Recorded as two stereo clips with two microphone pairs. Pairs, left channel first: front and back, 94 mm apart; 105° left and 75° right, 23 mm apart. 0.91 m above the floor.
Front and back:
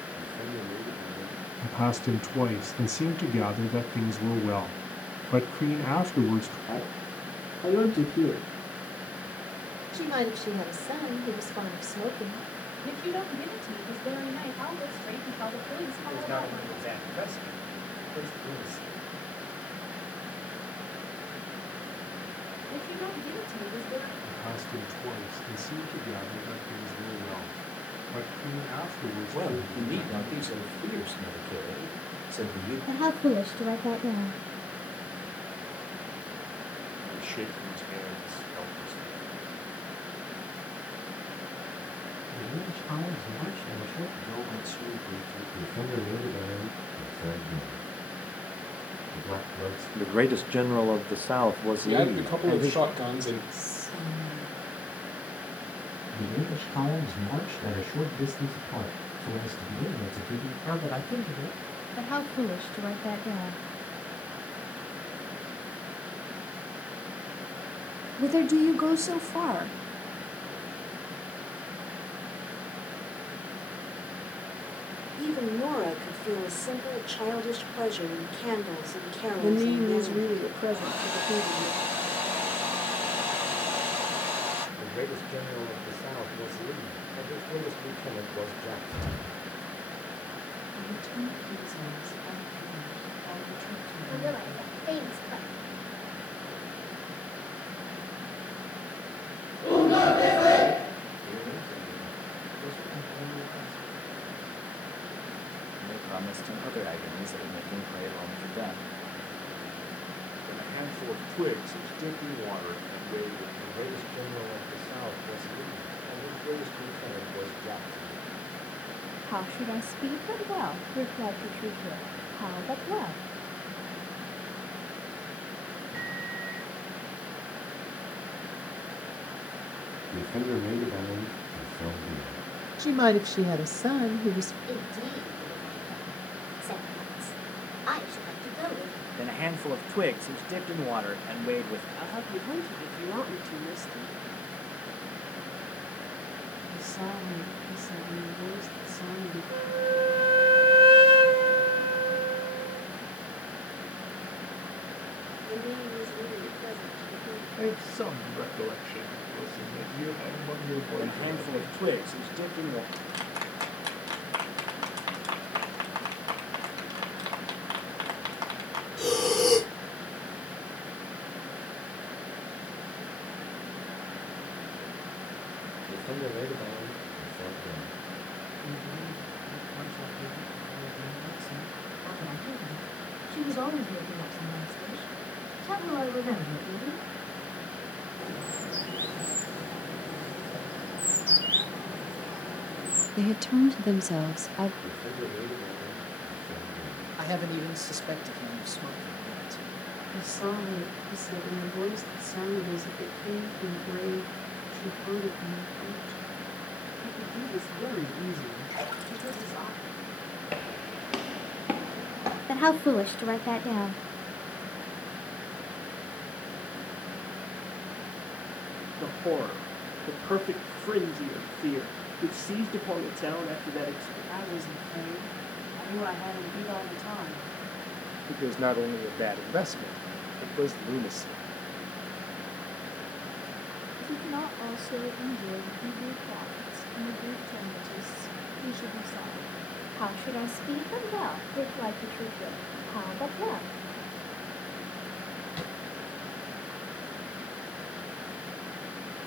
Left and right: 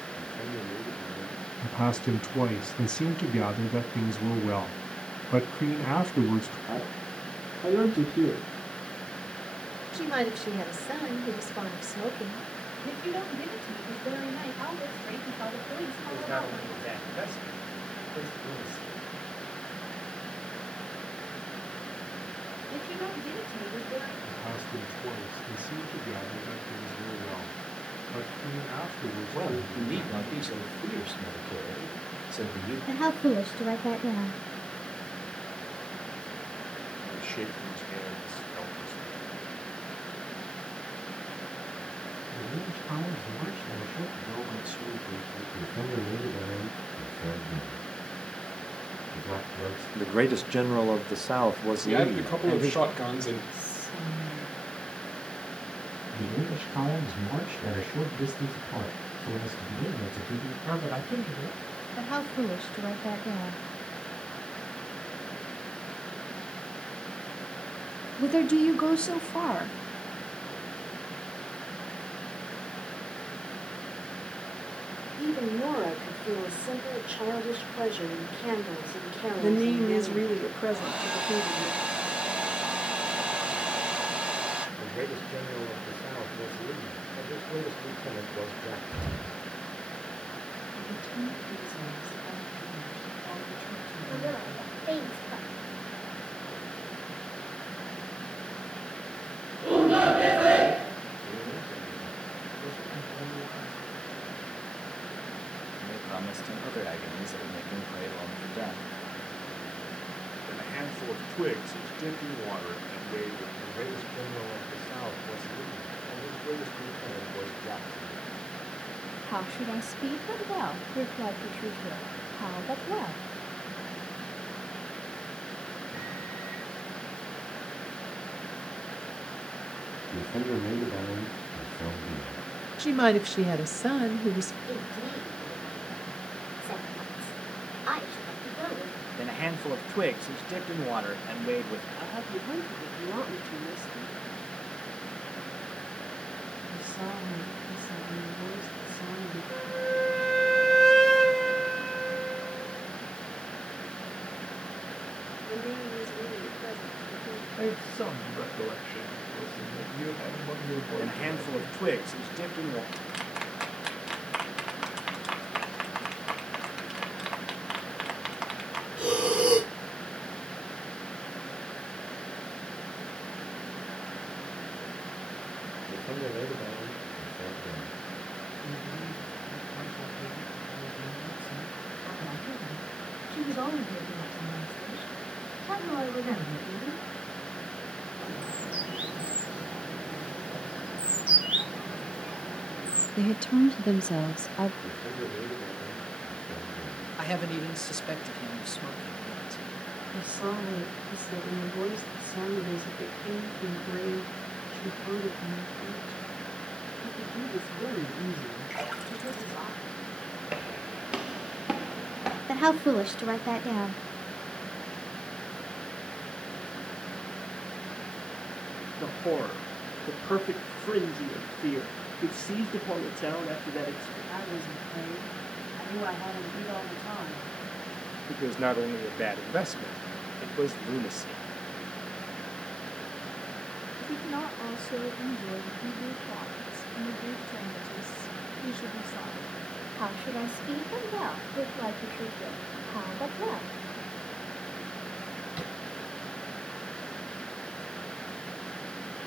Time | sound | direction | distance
0.1 | a man speaking | 150° left | 3 m
1.6 | a man speaking | 75° left | 1.2 m
6.7 | a man speaking | 55° right | 1.6 m
9.9 | a woman speaking | 135° right | 2.5 m
12.8 | a woman speaking | 80° right | 5 m
16.0 | a man speaking | 105° right | 4 m
22.7 | a woman speaking | 65° right | 3.5 m
24.2 | a man speaking | 80° right | 6 m
29.3 | a man speaking | 115° right | 2.5 m
32.9 | a woman speaking | 165° left | 1.4 m
37.0 | a man speaking | 105° left | 1.5 m
42.3 | a man speaking | 75° right | 4.5 m
44.2 | a man speaking | 65° right | 2.5 m
45.5 | a man speaking | 75° right | 3.5 m
50.0 | a man speaking | 125° right | 0.8 m
51.9 | a man speaking | 145° left | 2.5 m
53.5 | whispering | 65° right | 3.5 m
56.1 | a man speaking | 70° right | 3 m
60.6 | a woman speaking | 75° right | 4 m
62.0 | a woman speaking | 75° left | 1.0 m
68.2 | a woman speaking | 125° left | 1.3 m
75.2 | a woman speaking | 85° right | 3 m
79.4 | a woman speaking | 170° right | 1.5 m
80.7 | a hair dryer | 105° right | 4 m
84.8 | a man speaking | 65° right | 3.5 m
88.9 | an explosion | 80° right | 7.5 m
90.8 | a woman speaking | 100° right | 5 m
94.1 | a woman speaking | 90° right | 6.5 m
99.6 | a shout | 55° right | 2 m
101.2 | a man speaking | 100° right | 3.5 m
105.8 | a man speaking | 125° right | 1.3 m
110.5 | a man speaking | 140° right | 2.0 m
113.6 | a man speaking | 155° left | 3 m
119.3 | a woman speaking | 155° right | 0.9 m
125.9 | a microwave | 80° right | 5.5 m
130.1 | a man speaking | 100° left | 1.8 m
132.8 | a woman speaking | 150° right | 1.0 m
134.7 | a woman speaking | 95° right | 4 m
139.2 | a man speaking | 115° right | 0.8 m
141.9 | a woman speaking | 95° right | 1.2 m
146.7 | a woman speaking | 75° right | 5 m
149.5 | a flute | 175° right | 1.4 m
155.4 | a woman speaking | 165° left | 1.8 m
157.6 | a man speaking | 85° left | 1.5 m
161.0 | a man speaking | straight behind | 1.9 m
162.9 | a clap | 135° right | 2 m
169.0 | breathing | 90° right | 3 m
175.9 | a man speaking | 85° right | 3.5 m
178.6 | a man speaking | 80° right | 7 m
182.0 | a woman speaking | 95° right | 6 m
188.2 | a bird | 70° right | 7 m
193.2 | a woman speaking | 95° left | 0.6 m
194.8 | a man speaking | 95° right | 3.5 m
197.2 | a man speaking | 150° left | 1.0 m
200.1 | a woman speaking | 75° right | 4 m
207.0 | a woman speaking | 70° right | 5 m
208.7 | a splash | 135° right | 2 m
210.5 | footsteps | 75° right | 1.5 m
212.5 | a woman speaking | 55° right | 0.8 m
219.0 | a man speaking | 110° left | 1.1 m
224.3 | a woman speaking | 80° right | 7 m
228.3 | a man speaking | 135° right | 0.9 m
234.0 | a woman speaking | 140° left | 1.6 m
240.0 | a woman speaking | 65° right | 1.4 m
245.6 | tapping | 75° right | 4.5 m